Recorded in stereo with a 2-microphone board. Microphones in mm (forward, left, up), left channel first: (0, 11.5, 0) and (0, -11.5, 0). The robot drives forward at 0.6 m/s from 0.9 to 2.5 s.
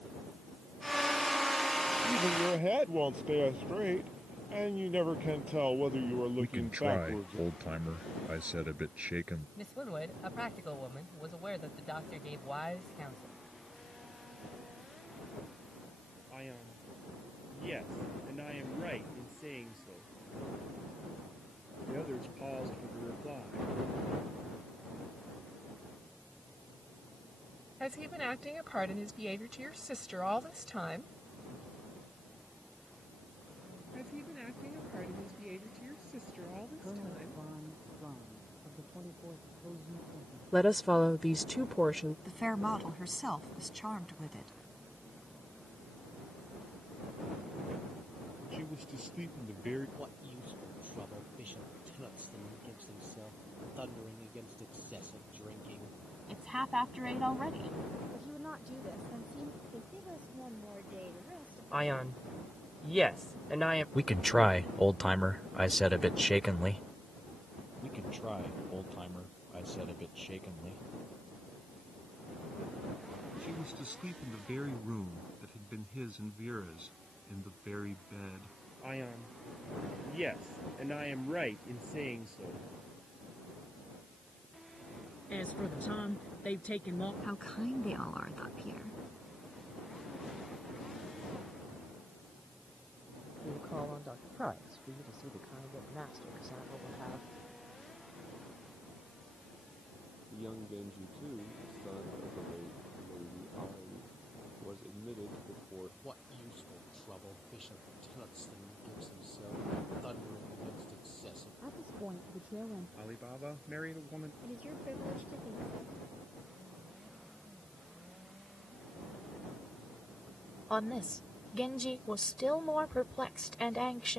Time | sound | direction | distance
2.0 | a man speaking | 55° right (ahead or behind) | ?
6.4 | a man speaking | 70° right (ahead or behind) | ?
9.6 | a man speaking | 20° left (ahead or behind) | ?
16.3 | a man speaking | 20° right (ahead or behind) | ?
21.9 | a man speaking | 20° right (ahead or behind) | ?
27.8 | a woman speaking | 25° right (ahead or behind) | ?
33.9 | a woman speaking | 35° right (ahead or behind) | ?
36.8 | a man speaking | 85° right | ?
40.5 | a woman speaking | 10° left (ahead or behind) | ?
42.2 | a woman speaking | 5° right (ahead or behind) | ?
48.5 | a man speaking | 40° right (ahead or behind) | ?
50.0 | a man speaking | 70° right (ahead or behind) | ?
56.3 | a woman speaking | 40° right (ahead or behind) | ?
58.1 | a woman speaking | 40° right (ahead or behind) | ?
59.9 | a woman speaking | 65° right (ahead or behind) | ?
61.7 | a man speaking | 20° left (ahead or behind) | ?
64.0 | a man speaking | 20° left (ahead or behind) | ?
67.8 | a man speaking | 10° left (ahead or behind) | ?
73.4 | a man speaking | 50° right (ahead or behind) | ?
78.8 | a man speaking | 35° right (ahead or behind) | ?
85.3 | a woman speaking | 65° left (ahead or behind) | ?
87.2 | a woman speaking | 40° left (ahead or behind) | ?
93.4 | a woman speaking | 25° right (ahead or behind) | ?
100.3 | a man speaking | 35° right (ahead or behind) | ?
106.0 | a man speaking | 30° left (ahead or behind) | ?
111.6 | a woman speaking | 55° right (ahead or behind) | ?
113.0 | a man speaking | 45° right (ahead or behind) | ?
114.4 | a woman speaking | 75° right (ahead or behind) | ?
120.7 | a woman speaking | 35° left (ahead or behind) | ?